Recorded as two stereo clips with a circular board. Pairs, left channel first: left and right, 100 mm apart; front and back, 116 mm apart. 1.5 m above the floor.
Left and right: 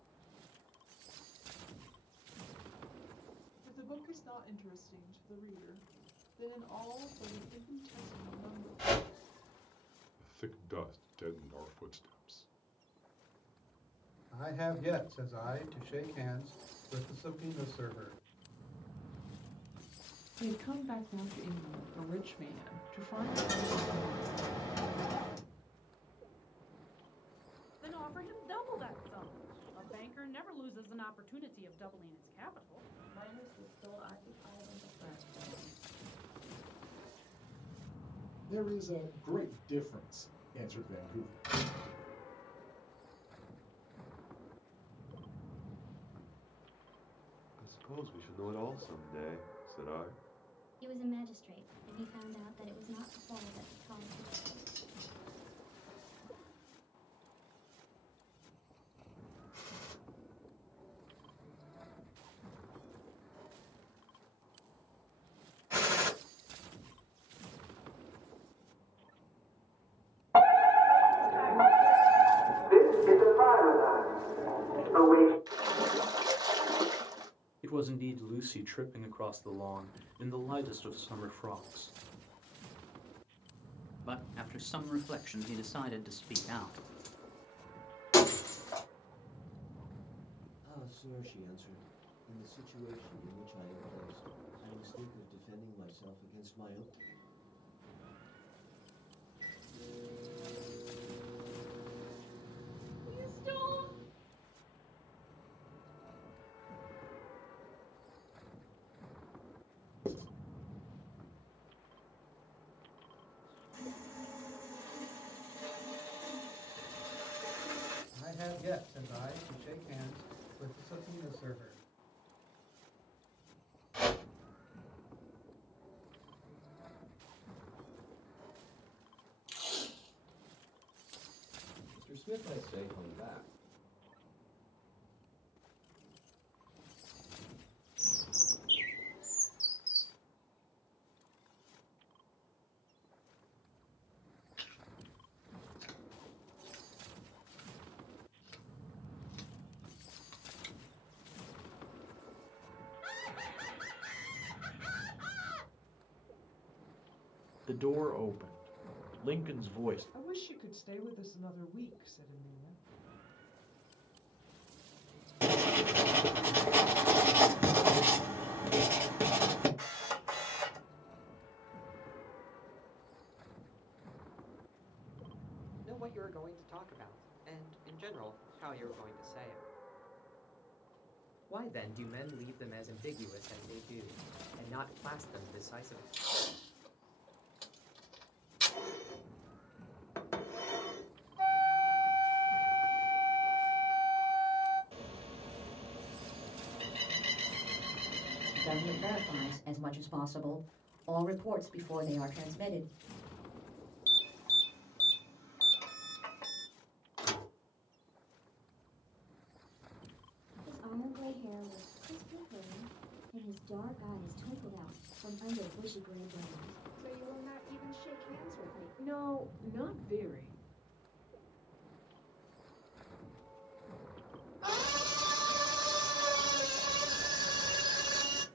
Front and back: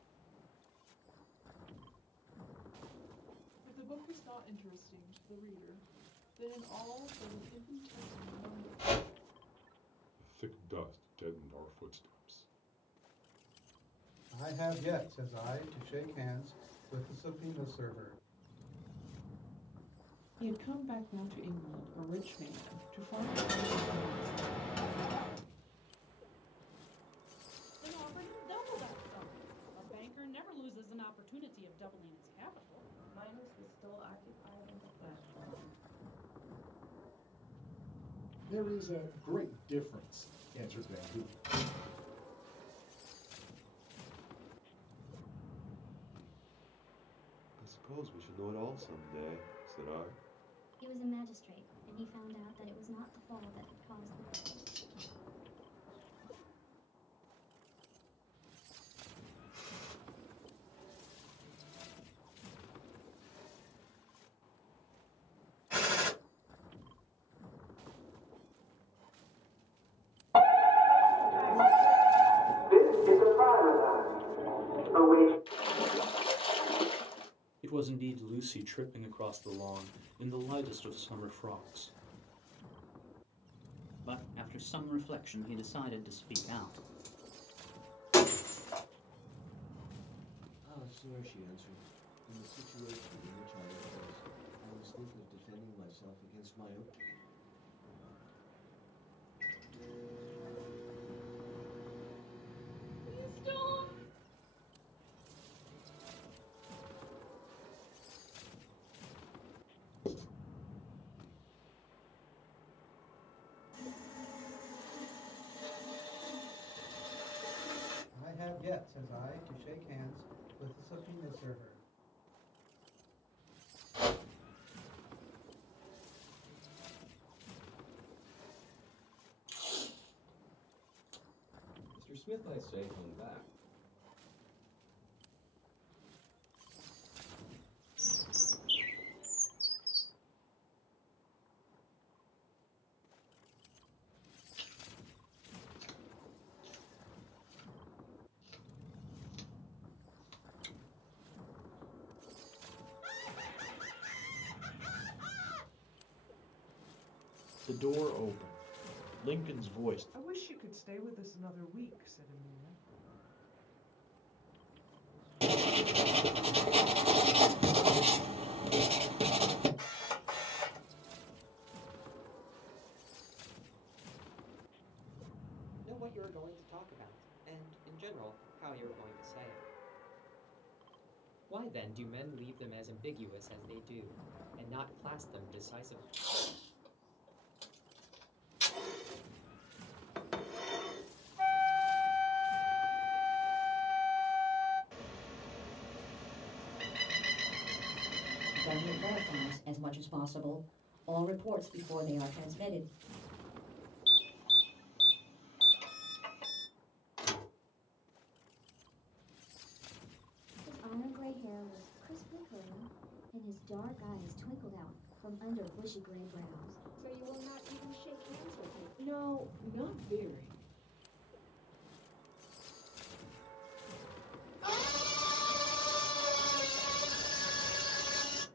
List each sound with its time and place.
3.6 s a woman speaking: 40° left, 0.8 m
8.8 s a whoosh: straight ahead, 1.9 m
10.2 s a man speaking: 175° right, 0.6 m
14.3 s a man speaking: 10° left, 1.5 m
20.4 s a woman speaking: 10° left, 1.0 m
23.1 s a dropped coin: 75° left, 0.9 m
27.8 s a woman speaking: 15° left, 0.6 m
33.1 s a woman speaking: 10° left, 1.6 m
38.5 s a man speaking: 40° left, 1.0 m
41.4 s a door slam: 5° left, 1.7 m
47.6 s a man speaking: 160° left, 0.5 m
50.8 s a woman speaking: 10° right, 1.2 m
54.3 s cutlery clinking: 105° right, 0.7 m
59.5 s a gunshot: 45° left, 1.8 m
65.7 s a gunshot: 125° right, 1.2 m
70.3 s a fire alarm: 145° right, 0.9 m
75.5 s a splash: 40° right, 0.5 m
77.6 s a man speaking: 160° right, 0.6 m
84.0 s a man speaking: 5° left, 0.7 m
86.3 s dripping: 15° left, 1.2 m
88.1 s breaking glass: 50° left, 0.8 m
90.6 s a man speaking: 50° left, 1.5 m
96.9 s a microwave: 80° right, 0.8 m
103.1 s crying: 25° right, 0.7 m
110.0 s writing: 20° right, 0.5 m
113.7 s sawing: 35° right, 1.2 m
118.1 s a man speaking: 5° left, 1.6 m
123.9 s a whoosh: 170° left, 1.1 m
129.5 s tape being pulled: 170° left, 0.8 m
132.0 s a man speaking: 20° right, 1.1 m
138.0 s a bird: 150° left, 0.6 m
144.6 s chewing: 20° left, 0.9 m
150.6 s chewing: straight ahead, 1.9 m
153.0 s laughter: 10° right, 1.3 m
157.7 s a man speaking: 20° right, 0.5 m
160.1 s a woman speaking: 110° left, 0.7 m
165.4 s writing: 155° right, 0.5 m
169.8 s a camera shutter: 35° right, 1.2 m
175.8 s a man speaking: 170° right, 0.6 m
181.5 s a man speaking: 155° left, 0.5 m
186.1 s tape being pulled: 5° left, 1.6 m
188.7 s dishes clattering: 90° left, 0.6 m
191.4 s a flute: 110° right, 1.0 m
194.9 s a bird: 95° right, 0.8 m
198.6 s a woman speaking: 160° right, 0.7 m
204.1 s an alarm: 25° left, 1.0 m
207.2 s a thud: 50° left, 1.4 m
210.7 s a woman speaking: 55° right, 0.8 m
217.0 s a woman speaking: 45° left, 0.9 m
219.0 s a woman speaking: 165° right, 0.7 m
224.6 s a scream: 45° right, 1.0 m